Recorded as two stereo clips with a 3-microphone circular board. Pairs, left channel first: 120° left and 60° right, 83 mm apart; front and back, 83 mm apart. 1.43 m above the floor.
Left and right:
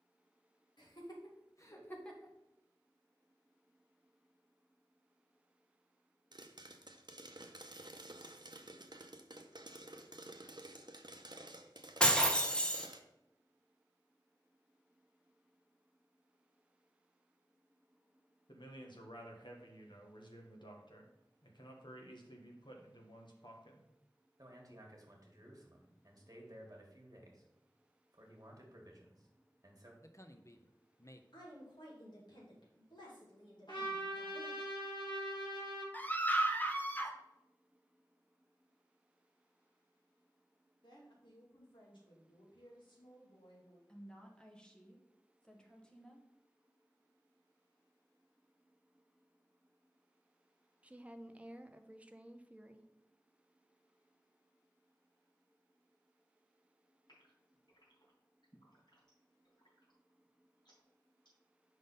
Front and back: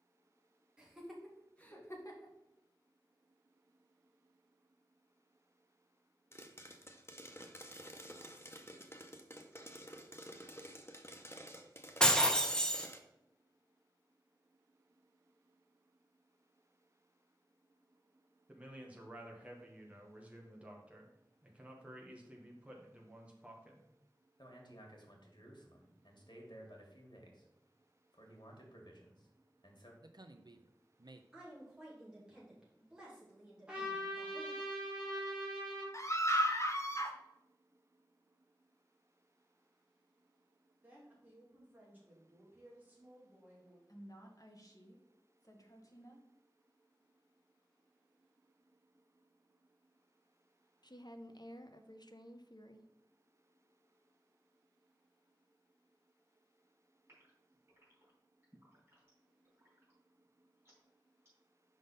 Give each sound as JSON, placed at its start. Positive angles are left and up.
{"t": 0.8, "sound": "laughter", "azimuth_deg": 100, "distance_m": 2.0}
{"t": 6.3, "sound": "a pop", "azimuth_deg": -55, "distance_m": 0.6}
{"t": 12.0, "sound": "breaking glass", "azimuth_deg": 65, "distance_m": 0.7}
{"t": 18.5, "sound": "a man speaking", "azimuth_deg": 105, "distance_m": 1.3}
{"t": 24.4, "sound": "a man speaking", "azimuth_deg": -20, "distance_m": 1.5}
{"t": 30.0, "sound": "a man speaking", "azimuth_deg": 165, "distance_m": 0.6}
{"t": 31.3, "sound": "a woman speaking", "azimuth_deg": 100, "distance_m": 2.5}
{"t": 33.7, "sound": "a trumpet", "azimuth_deg": 105, "distance_m": 1.9}
{"t": 35.9, "sound": "a scream", "azimuth_deg": 55, "distance_m": 0.9}
{"t": 40.8, "sound": "a woman speaking", "azimuth_deg": 115, "distance_m": 1.8}
{"t": 43.9, "sound": "a woman speaking", "azimuth_deg": 40, "distance_m": 1.0}
{"t": 50.8, "sound": "a woman speaking", "azimuth_deg": 10, "distance_m": 0.6}
{"t": 57.1, "sound": "a gasp", "azimuth_deg": 120, "distance_m": 3.5}